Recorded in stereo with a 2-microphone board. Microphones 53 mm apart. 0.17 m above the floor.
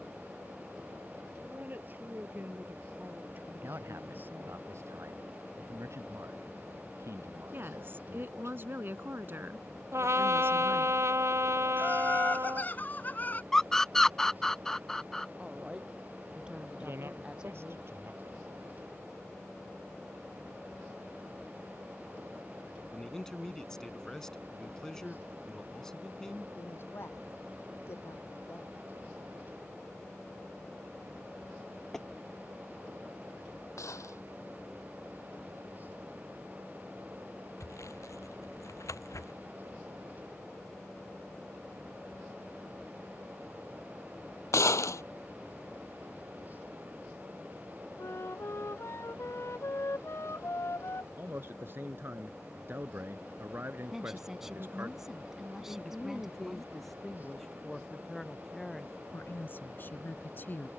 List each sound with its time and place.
1.4 s a woman speaking: 40° right (ahead or behind)
3.6 s a man speaking: 60° right (ahead or behind)
7.5 s a woman speaking: 45° right (ahead or behind)
9.9 s a trumpet: 65° right (ahead or behind)
11.8 s laughter: 35° left (ahead or behind)
13.5 s a scream: 10° left (ahead or behind)
15.4 s a woman speaking: 15° right (ahead or behind)
16.8 s a man speaking: 55° right (ahead or behind)
22.9 s a man speaking: 10° left (ahead or behind)
26.6 s a woman speaking: 55° left (ahead or behind)
31.9 s tapping: 10° left (ahead or behind)
33.8 s a gunshot: 80° left
37.6 s sawing: 80° left
44.5 s a gunshot: 80° left
48.0 s a flute: 60° left (ahead or behind)
51.1 s a man speaking: 45° right (ahead or behind)
53.9 s a woman speaking: 10° right (ahead or behind)
55.7 s a man speaking: 5° left (ahead or behind)
59.1 s a woman speaking: 40° left (ahead or behind)